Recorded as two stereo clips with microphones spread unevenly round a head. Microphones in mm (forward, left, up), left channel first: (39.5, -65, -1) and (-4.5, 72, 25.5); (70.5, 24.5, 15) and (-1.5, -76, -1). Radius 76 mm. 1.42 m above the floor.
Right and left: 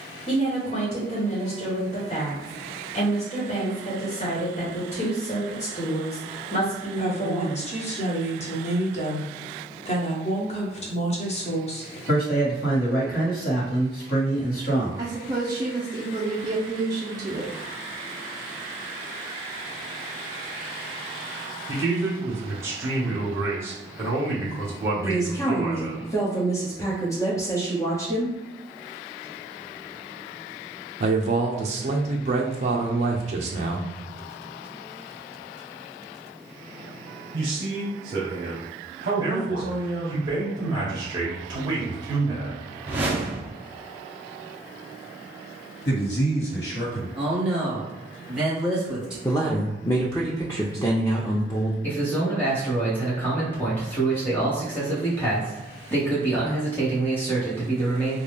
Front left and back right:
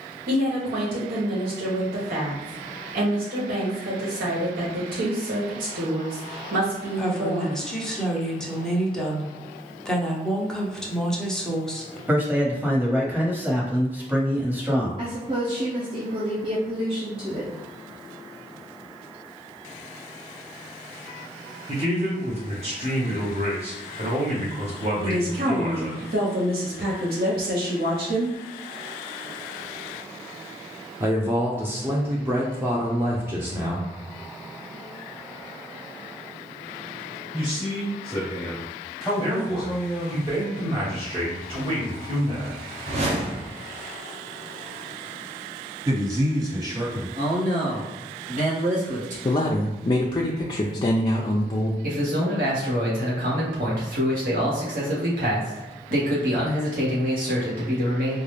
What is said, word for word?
He had appointed the minister with the facts, and Mister Banks had decided that the two circuit stewards must be Purple and stew slowly until nearly done. Then add one cup of tomato sauce. First they had to find the right kind of sapling, springy and strong. I suppose she must equally be a pollution to it. He gave it with an extreme ill grace, and only because blood made him feel like that. Fell from Missus Packard's lips as she watched him. I evolved a slightly bright thought on life just now. You see, said Anne, therefore he begged the magistrate to wait a few minutes. The disease has sharpened. Oh no. Van Liswitz. The latter made a pretty picture standing out on the bowl. If the zone of asteroids had a common point through which they all successively passed, they could be unhesitatingly asserted to be the remaining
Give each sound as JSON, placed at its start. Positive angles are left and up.
{"t": 0.3, "sound": "a woman speaking", "azimuth_deg": -130, "distance_m": 1.4}
{"t": 7.0, "sound": "a woman speaking", "azimuth_deg": -35, "distance_m": 1.0}
{"t": 12.1, "sound": "a man speaking", "azimuth_deg": -50, "distance_m": 1.4}
{"t": 15.0, "sound": "a woman speaking", "azimuth_deg": 175, "distance_m": 0.5}
{"t": 21.7, "sound": "a man speaking", "azimuth_deg": -175, "distance_m": 1.2}
{"t": 25.0, "sound": "a woman speaking", "azimuth_deg": -145, "distance_m": 1.2}
{"t": 31.0, "sound": "a man speaking", "azimuth_deg": 160, "distance_m": 0.6}
{"t": 37.3, "sound": "a man speaking", "azimuth_deg": 145, "distance_m": 1.0}
{"t": 39.2, "sound": "a man speaking", "azimuth_deg": 175, "distance_m": 1.9}
{"t": 42.9, "sound": "a whoosh", "azimuth_deg": -170, "distance_m": 0.8}
{"t": 45.9, "sound": "a man speaking", "azimuth_deg": -65, "distance_m": 1.8}
{"t": 47.2, "sound": "a man speaking", "azimuth_deg": -165, "distance_m": 1.5}
{"t": 49.2, "sound": "a man speaking", "azimuth_deg": 0, "distance_m": 0.5}
{"t": 51.8, "sound": "a man speaking", "azimuth_deg": -150, "distance_m": 1.6}